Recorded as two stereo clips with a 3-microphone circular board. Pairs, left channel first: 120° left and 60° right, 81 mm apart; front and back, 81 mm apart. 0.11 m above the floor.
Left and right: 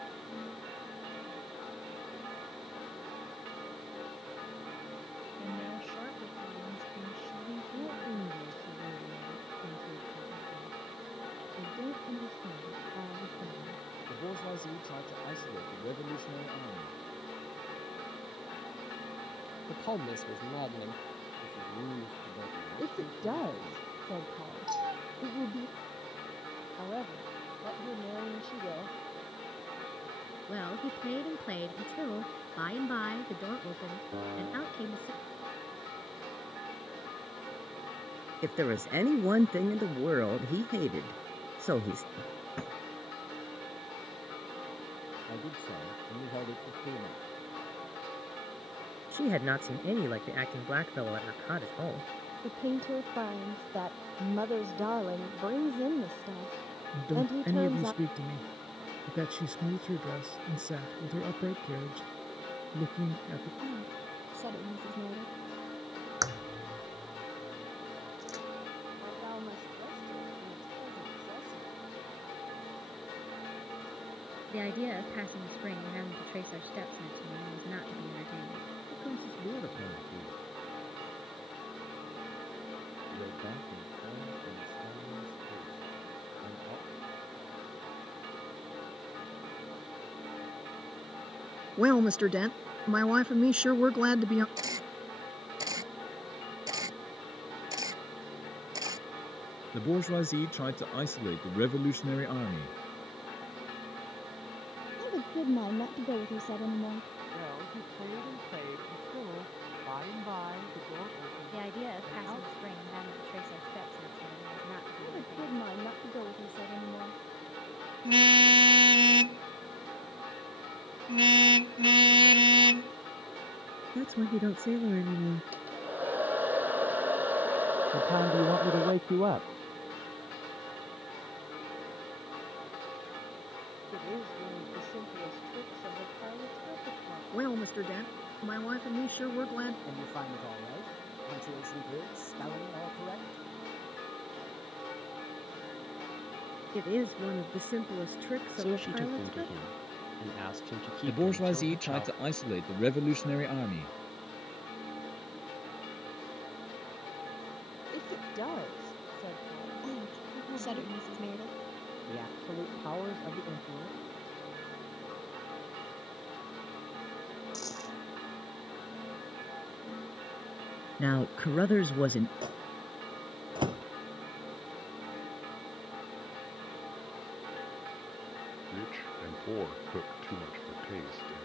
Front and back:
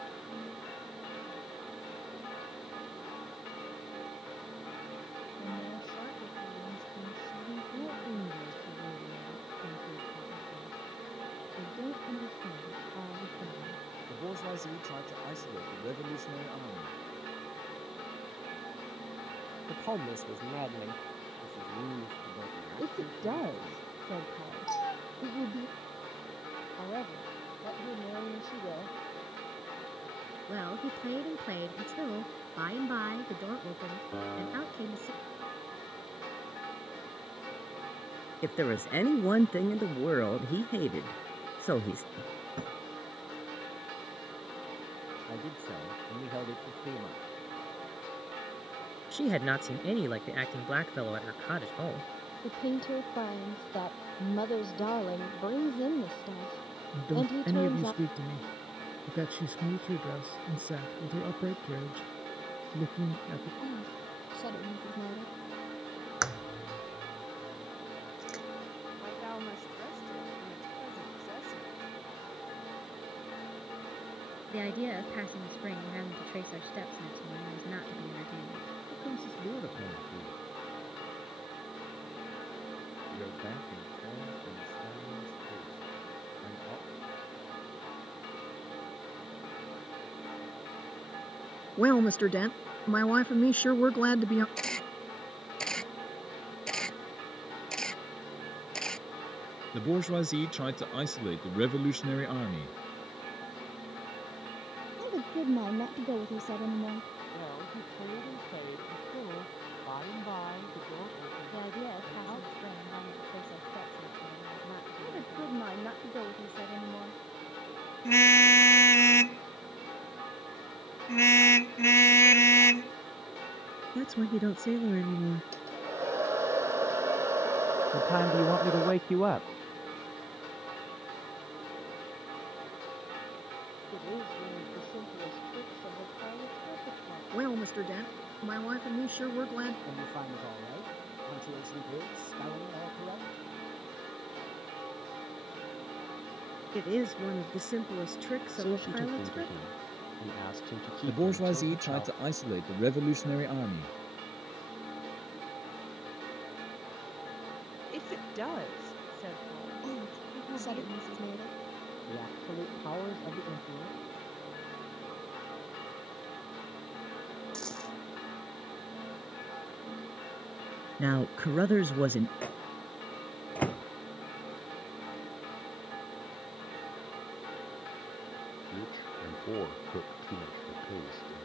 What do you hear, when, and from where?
5.4 s a woman speaking: 30° left; by 8.6 s 35° left
7.7 s a woman speaking: 105° right
14.1 s a man speaking: 130° left
19.7 s a man speaking: 120° left
21.4 s a man speaking: 130° left
22.8 s a woman speaking: 145° right
24.7 s a cat meowing: 45° right
26.8 s a woman speaking: 35° left
30.5 s a woman speaking: 170° left
34.1 s a piano: 75° right
38.4 s a woman speaking: 40° right
42.2 s a drawer: 160° right
45.3 s a man speaking: 115° left
49.1 s a man speaking: 95° right
52.4 s a woman speaking: 5° right
56.9 s a man speaking: 125° right
63.6 s a woman speaking: 5° right
66.2 s a crack: 100° right
69.0 s a woman speaking: 90° right
74.5 s a woman speaking: 120° right
78.9 s a man speaking: 65° left
83.1 s a man speaking: 80° right
91.8 s a woman speaking: 15° right
94.6 s a camera shutter: 80° right
99.7 s a man speaking: 100° left
105.0 s a woman speaking: 145° left
107.3 s a woman speaking: 10° right
111.5 s a woman speaking: 25° left
115.0 s a woman speaking: 110° left
118.0 s a car horn: 60° right
124.0 s a woman speaking: 80° right
125.5 s a hair dryer: 125° right
127.9 s a man speaking: 80° right
133.9 s a woman speaking: 10° right
137.3 s a woman speaking: 145° left
139.8 s a man speaking: straight behind
146.7 s a woman speaking: 110° right
148.6 s a man speaking: 20° left
151.1 s a man speaking: 165° right
157.9 s a woman speaking: 85° left
159.8 s a woman speaking: 35° left
162.1 s a man speaking: 35° left
167.5 s a dropped coin: 80° left
171.0 s a man speaking: 160° left
172.4 s a microwave: 75° right
178.7 s a man speaking: 30° left